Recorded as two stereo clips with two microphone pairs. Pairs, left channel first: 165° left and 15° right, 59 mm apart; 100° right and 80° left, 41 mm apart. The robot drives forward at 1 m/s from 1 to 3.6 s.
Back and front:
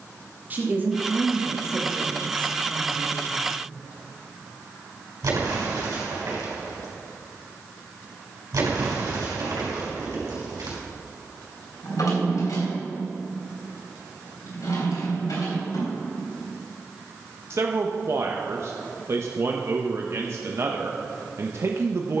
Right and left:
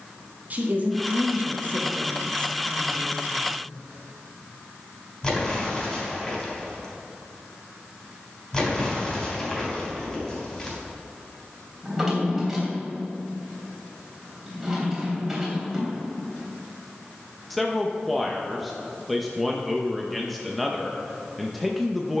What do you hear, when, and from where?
0.5 s a woman speaking: 40° left, 1.7 m; by 3.5 s 145° left, 1.8 m
5.2 s an explosion: 20° right, 3.5 m
11.8 s a drawer: 165° left, 3 m
17.5 s a man speaking: 5° right, 0.7 m